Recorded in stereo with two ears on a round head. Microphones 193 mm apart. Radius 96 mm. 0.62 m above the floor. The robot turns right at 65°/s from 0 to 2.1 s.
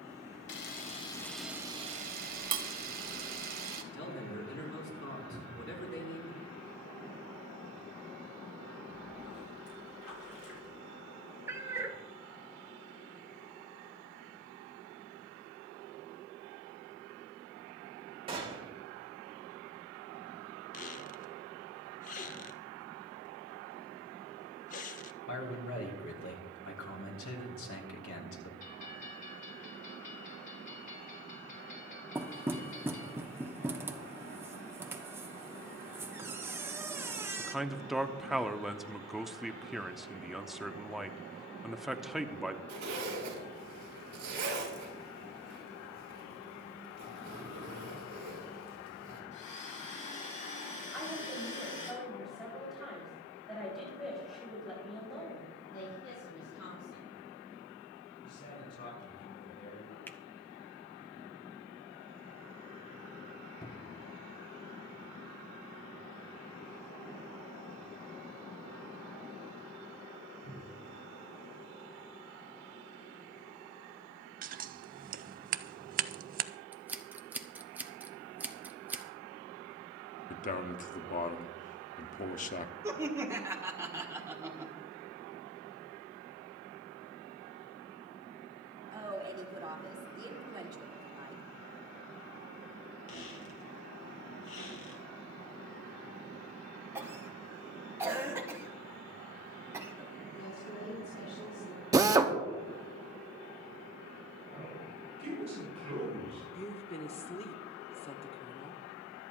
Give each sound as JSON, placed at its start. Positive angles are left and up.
{"t": 0.5, "sound": "a camera shutter", "side_deg": 60, "distance_m": 1.7}
{"t": 3.9, "sound": "a man speaking", "side_deg": 60, "distance_m": 5.5}
{"t": 5.3, "sound": "a cupboard door", "side_deg": 0, "distance_m": 3.5}
{"t": 8.9, "sound": "a splash", "side_deg": 80, "distance_m": 7.0}
{"t": 11.5, "sound": "a cat meowing", "side_deg": -10, "distance_m": 0.9}
{"t": 18.3, "sound": "a gunshot", "side_deg": -25, "distance_m": 2.5}
{"t": 20.7, "sound": "a squeak", "side_deg": 40, "distance_m": 0.6}
{"t": 25.3, "sound": "a man speaking", "side_deg": 70, "distance_m": 3.0}
{"t": 28.6, "sound": "a bell", "side_deg": 35, "distance_m": 2.5}
{"t": 32.1, "sound": "knocking", "side_deg": -10, "distance_m": 0.8}
{"t": 37.4, "sound": "a man speaking", "side_deg": 0, "distance_m": 0.7}
{"t": 42.7, "sound": "a zipper", "side_deg": -55, "distance_m": 5.5}
{"t": 49.3, "sound": "a blender", "side_deg": 35, "distance_m": 3.0}
{"t": 50.9, "sound": "a woman speaking", "side_deg": 0, "distance_m": 3.5}
{"t": 55.7, "sound": "a woman speaking", "side_deg": 85, "distance_m": 5.0}
{"t": 58.2, "sound": "a man speaking", "side_deg": 55, "distance_m": 7.0}
{"t": 60.1, "sound": "a finger snap", "side_deg": 10, "distance_m": 0.9}
{"t": 63.6, "sound": "a cupboard door", "side_deg": 20, "distance_m": 0.6}
{"t": 70.4, "sound": "a cupboard door", "side_deg": 50, "distance_m": 7.5}
{"t": 74.4, "sound": "scissors", "side_deg": -40, "distance_m": 0.5}
{"t": 76.7, "sound": "scissors", "side_deg": -10, "distance_m": 0.7}
{"t": 80.3, "sound": "a man speaking", "side_deg": 40, "distance_m": 0.8}
{"t": 82.8, "sound": "laughter", "side_deg": -15, "distance_m": 1.5}
{"t": 88.9, "sound": "a woman speaking", "side_deg": -20, "distance_m": 1.7}
{"t": 93.1, "sound": "a squeak", "side_deg": 65, "distance_m": 4.0}
{"t": 97.0, "sound": "a cough", "side_deg": -15, "distance_m": 2.0}
{"t": 100.3, "sound": "a woman speaking", "side_deg": 80, "distance_m": 4.0}
{"t": 101.9, "sound": "a drill", "side_deg": -15, "distance_m": 1.0}
{"t": 104.5, "sound": "a man speaking", "side_deg": -30, "distance_m": 7.5}
{"t": 106.5, "sound": "a woman speaking", "side_deg": 30, "distance_m": 1.1}